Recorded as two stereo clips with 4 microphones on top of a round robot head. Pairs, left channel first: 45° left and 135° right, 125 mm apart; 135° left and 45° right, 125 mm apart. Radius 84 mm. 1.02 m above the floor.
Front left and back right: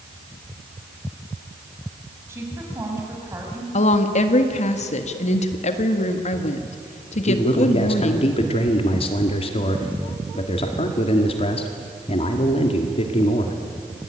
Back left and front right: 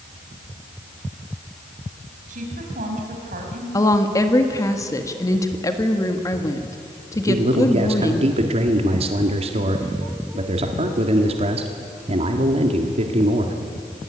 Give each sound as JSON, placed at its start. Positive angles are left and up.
{"t": 2.3, "sound": "a woman speaking", "azimuth_deg": -65, "distance_m": 6.0}
{"t": 3.7, "sound": "a woman speaking", "azimuth_deg": 70, "distance_m": 1.7}
{"t": 7.3, "sound": "a man speaking", "azimuth_deg": 0, "distance_m": 1.8}